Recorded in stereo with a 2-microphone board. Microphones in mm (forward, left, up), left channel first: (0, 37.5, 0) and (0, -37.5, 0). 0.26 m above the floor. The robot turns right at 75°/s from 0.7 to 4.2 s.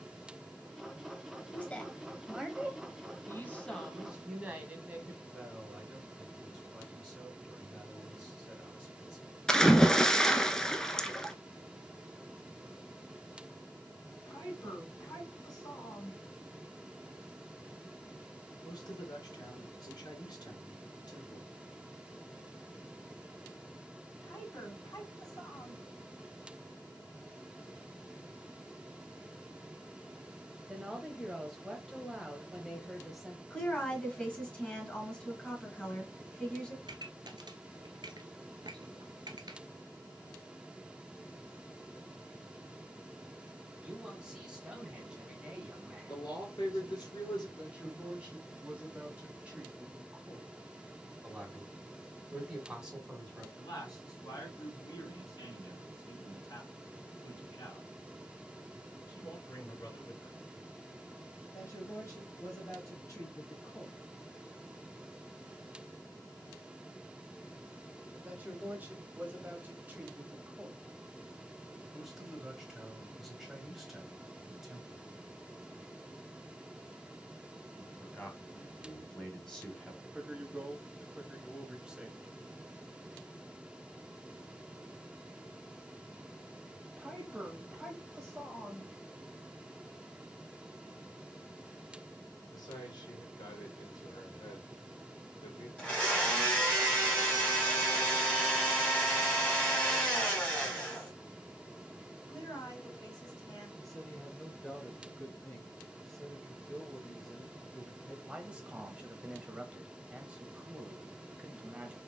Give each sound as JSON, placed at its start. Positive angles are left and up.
{"t": 1.5, "sound": "a woman speaking", "side_deg": 20, "distance_m": 1.2}
{"t": 3.3, "sound": "a woman speaking", "azimuth_deg": 130, "distance_m": 1.4}
{"t": 5.3, "sound": "a man speaking", "side_deg": 5, "distance_m": 2.5}
{"t": 9.5, "sound": "a splash", "side_deg": 5, "distance_m": 0.5}
{"t": 14.2, "sound": "a woman speaking", "side_deg": 60, "distance_m": 3.0}
{"t": 18.6, "sound": "a man speaking", "side_deg": 65, "distance_m": 3.0}
{"t": 24.2, "sound": "a woman speaking", "side_deg": 45, "distance_m": 2.0}
{"t": 30.7, "sound": "a woman speaking", "side_deg": 0, "distance_m": 0.9}
{"t": 33.5, "sound": "a woman speaking", "side_deg": 15, "distance_m": 2.0}
{"t": 36.9, "sound": "a pop", "side_deg": -70, "distance_m": 0.7}
{"t": 43.8, "sound": "a man speaking", "side_deg": -10, "distance_m": 2.0}
{"t": 46.1, "sound": "a man speaking", "side_deg": 65, "distance_m": 2.5}
{"t": 47.6, "sound": "a man speaking", "side_deg": -15, "distance_m": 1.7}
{"t": 51.2, "sound": "a man speaking", "side_deg": -10, "distance_m": 2.5}
{"t": 53.6, "sound": "a man speaking", "side_deg": 60, "distance_m": 3.0}
{"t": 59.1, "sound": "a man speaking", "side_deg": 50, "distance_m": 3.0}
{"t": 61.5, "sound": "a man speaking", "side_deg": 35, "distance_m": 1.5}
{"t": 68.2, "sound": "a man speaking", "side_deg": -20, "distance_m": 1.3}
{"t": 71.9, "sound": "a man speaking", "side_deg": 0, "distance_m": 1.6}
{"t": 77.8, "sound": "a man speaking", "side_deg": 10, "distance_m": 2.0}
{"t": 80.0, "sound": "a man speaking", "side_deg": -10, "distance_m": 1.0}
{"t": 87.0, "sound": "a woman speaking", "side_deg": 0, "distance_m": 1.0}
{"t": 92.5, "sound": "a man speaking", "side_deg": 65, "distance_m": 3.0}
{"t": 95.8, "sound": "a blender", "side_deg": 15, "distance_m": 2.0}
{"t": 102.3, "sound": "a woman speaking", "side_deg": 60, "distance_m": 3.0}
{"t": 103.8, "sound": "a man speaking", "side_deg": 10, "distance_m": 1.0}
{"t": 108.2, "sound": "a man speaking", "side_deg": -15, "distance_m": 0.9}